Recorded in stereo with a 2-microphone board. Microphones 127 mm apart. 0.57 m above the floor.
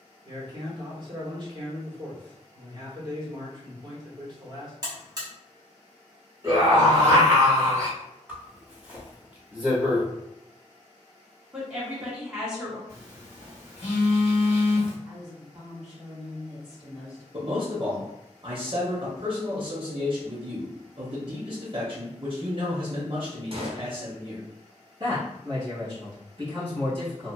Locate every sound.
0.2 s a man speaking: 40° right (ahead or behind), 1.5 m
4.8 s a buzzer: 30° right (ahead or behind), 1.3 m
6.4 s a scream: 25° right (ahead or behind), 1.7 m
8.3 s a zipper: 10° right (ahead or behind), 1.1 m
11.5 s a woman speaking: 5° right (ahead or behind), 1.2 m
12.9 s a phone buzzing: 5° right (ahead or behind), 1.8 m
15.1 s a woman speaking: 35° right (ahead or behind), 1.9 m
17.3 s a man speaking: 40° right (ahead or behind), 0.9 m
23.5 s a gunshot: 45° right (ahead or behind), 0.7 m
25.0 s a man speaking: 40° right (ahead or behind), 1.4 m